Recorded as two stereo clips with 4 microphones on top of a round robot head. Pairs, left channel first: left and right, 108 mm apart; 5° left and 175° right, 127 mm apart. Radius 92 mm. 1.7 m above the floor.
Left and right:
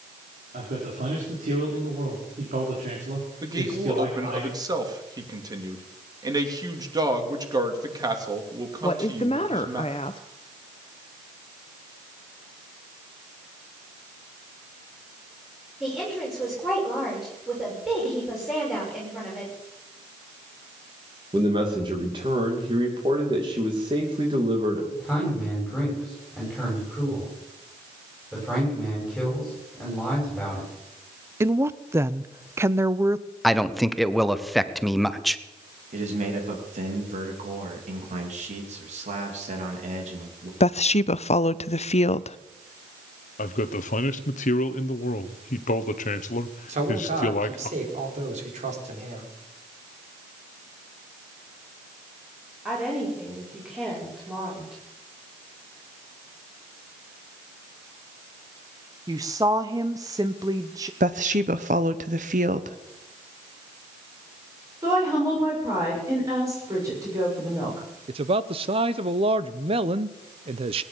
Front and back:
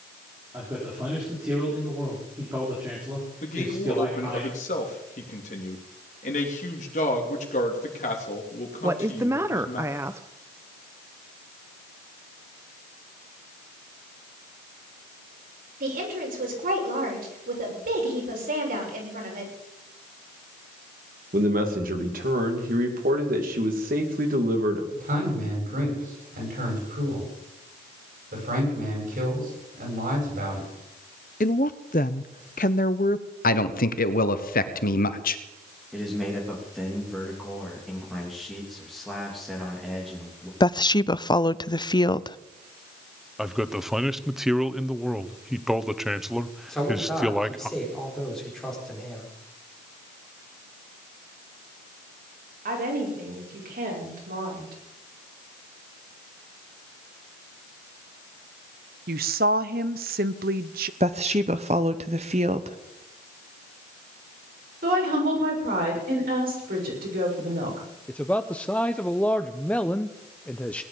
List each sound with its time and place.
0.5 s a man speaking: 100° right, 4 m
3.4 s a man speaking: 35° right, 3 m
8.8 s a woman speaking: 125° left, 0.6 m
15.8 s a woman speaking: straight behind, 6 m
21.3 s a man speaking: 150° right, 2.5 m
24.9 s a man speaking: 175° right, 10 m
31.4 s a woman speaking: 30° right, 0.6 m
33.4 s a man speaking: straight ahead, 1.0 m
35.9 s a man speaking: 85° right, 3.5 m
40.6 s a woman speaking: 65° left, 0.5 m
43.4 s a man speaking: 100° left, 1.0 m
46.7 s a man speaking: 80° right, 4.5 m
52.6 s a woman speaking: 175° right, 5.5 m
59.1 s a woman speaking: 160° right, 0.7 m
61.0 s a woman speaking: 120° right, 0.7 m
64.8 s a woman speaking: 160° right, 6.5 m
68.1 s a man speaking: 75° right, 0.6 m